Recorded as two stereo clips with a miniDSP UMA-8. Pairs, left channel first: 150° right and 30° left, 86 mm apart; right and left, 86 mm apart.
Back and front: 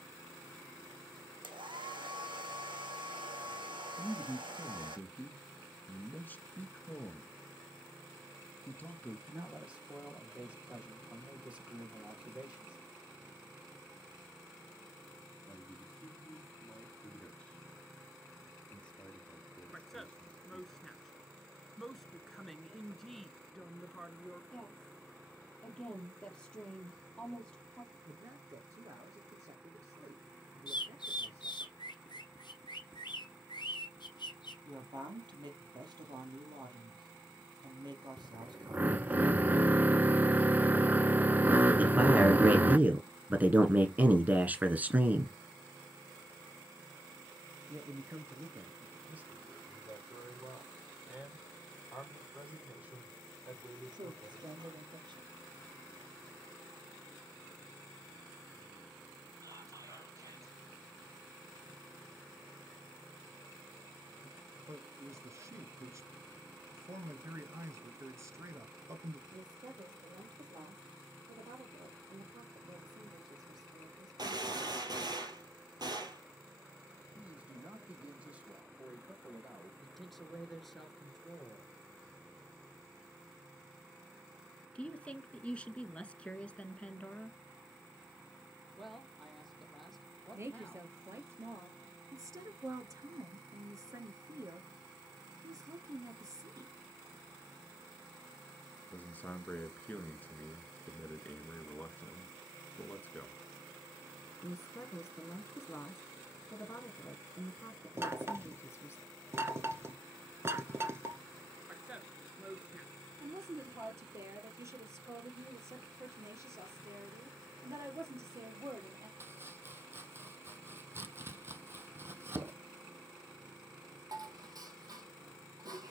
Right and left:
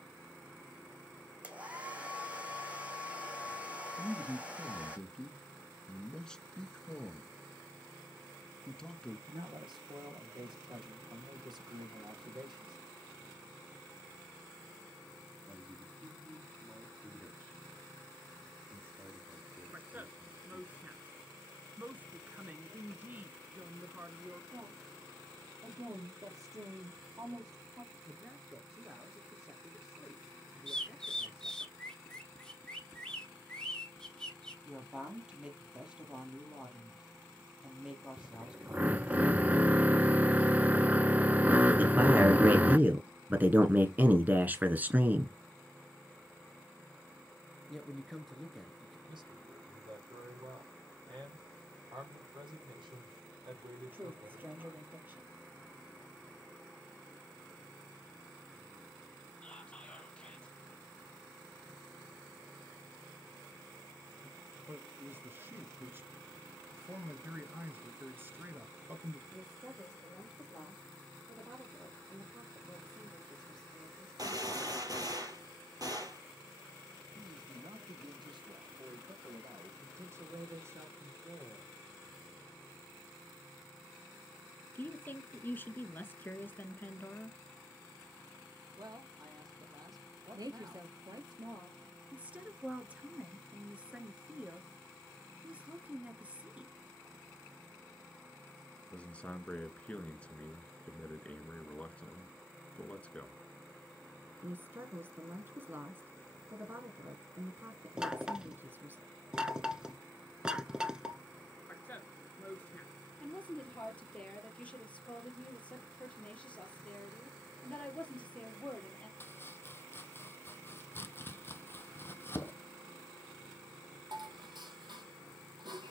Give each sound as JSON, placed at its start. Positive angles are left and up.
{"t": 1.4, "sound": "a hair dryer", "azimuth_deg": 15, "distance_m": 1.9}
{"t": 4.0, "sound": "a man speaking", "azimuth_deg": -155, "distance_m": 1.2}
{"t": 9.3, "sound": "a man speaking", "azimuth_deg": 105, "distance_m": 4.5}
{"t": 15.5, "sound": "a man speaking", "azimuth_deg": 145, "distance_m": 2.5}
{"t": 19.7, "sound": "a woman speaking", "azimuth_deg": 125, "distance_m": 1.1}
{"t": 24.5, "sound": "a woman speaking", "azimuth_deg": 135, "distance_m": 3.5}
{"t": 27.9, "sound": "a man speaking", "azimuth_deg": 5, "distance_m": 2.0}
{"t": 30.7, "sound": "a bird", "azimuth_deg": -175, "distance_m": 1.2}
{"t": 34.6, "sound": "a woman speaking", "azimuth_deg": 10, "distance_m": 4.0}
{"t": 38.2, "sound": "a drill", "azimuth_deg": 55, "distance_m": 0.7}
{"t": 41.8, "sound": "a man speaking", "azimuth_deg": 60, "distance_m": 1.4}
{"t": 47.7, "sound": "a man speaking", "azimuth_deg": -5, "distance_m": 1.4}
{"t": 49.1, "sound": "a man speaking", "azimuth_deg": 100, "distance_m": 5.5}
{"t": 53.9, "sound": "a woman speaking", "azimuth_deg": 25, "distance_m": 3.0}
{"t": 59.4, "sound": "whispering", "azimuth_deg": -15, "distance_m": 3.0}
{"t": 64.2, "sound": "a man speaking", "azimuth_deg": 45, "distance_m": 1.8}
{"t": 69.3, "sound": "a woman speaking", "azimuth_deg": 10, "distance_m": 3.5}
{"t": 74.2, "sound": "a gunshot", "azimuth_deg": 55, "distance_m": 3.0}
{"t": 77.2, "sound": "a man speaking", "azimuth_deg": 105, "distance_m": 4.5}
{"t": 79.8, "sound": "a man speaking", "azimuth_deg": 125, "distance_m": 1.6}
{"t": 84.8, "sound": "a woman speaking", "azimuth_deg": -95, "distance_m": 1.1}
{"t": 88.8, "sound": "a man speaking", "azimuth_deg": 120, "distance_m": 3.5}
{"t": 90.3, "sound": "a woman speaking", "azimuth_deg": 80, "distance_m": 2.0}
{"t": 92.1, "sound": "a woman speaking", "azimuth_deg": 25, "distance_m": 1.6}
{"t": 98.9, "sound": "a man speaking", "azimuth_deg": -135, "distance_m": 1.1}
{"t": 104.4, "sound": "a woman speaking", "azimuth_deg": 150, "distance_m": 4.5}
{"t": 108.0, "sound": "knocking", "azimuth_deg": 20, "distance_m": 0.9}
{"t": 111.7, "sound": "a woman speaking", "azimuth_deg": -35, "distance_m": 1.8}
{"t": 113.2, "sound": "a woman speaking", "azimuth_deg": -20, "distance_m": 3.0}
{"t": 119.2, "sound": "chopping", "azimuth_deg": -30, "distance_m": 1.2}
{"t": 124.1, "sound": "dishes clattering", "azimuth_deg": 70, "distance_m": 2.5}